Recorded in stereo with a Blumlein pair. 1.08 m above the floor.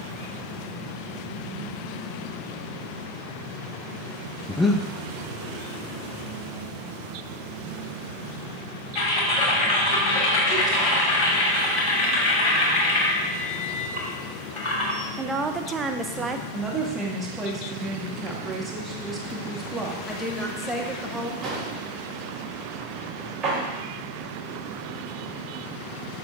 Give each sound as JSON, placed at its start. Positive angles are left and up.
{"t": 4.5, "sound": "breathing", "azimuth_deg": 10, "distance_m": 0.5}
{"t": 8.9, "sound": "typing on a keyboard", "azimuth_deg": 30, "distance_m": 2.0}
{"t": 15.2, "sound": "a woman speaking", "azimuth_deg": -15, "distance_m": 0.6}
{"t": 16.5, "sound": "a woman speaking", "azimuth_deg": -15, "distance_m": 1.4}
{"t": 20.1, "sound": "a woman speaking", "azimuth_deg": -5, "distance_m": 1.0}
{"t": 21.4, "sound": "a drawer", "azimuth_deg": -25, "distance_m": 2.0}